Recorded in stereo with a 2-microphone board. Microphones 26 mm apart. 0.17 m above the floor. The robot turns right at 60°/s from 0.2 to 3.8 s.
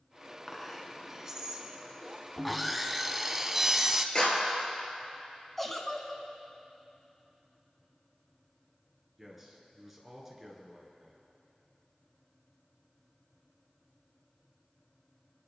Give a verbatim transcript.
I miss Yes, it was all together like that.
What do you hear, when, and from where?
0.5 s whispering: 160° left, 1.7 m; by 2.0 s 110° right, 1.7 m
2.4 s sawing: 5° left (ahead or behind), 0.6 m; by 4.0 s 15° right (ahead or behind), 0.6 m
4.2 s a clap: 40° left (ahead or behind), 2.5 m
5.6 s a giggle: 5° left (ahead or behind), 1.0 m
9.2 s a man speaking: 5° right (ahead or behind), 2 m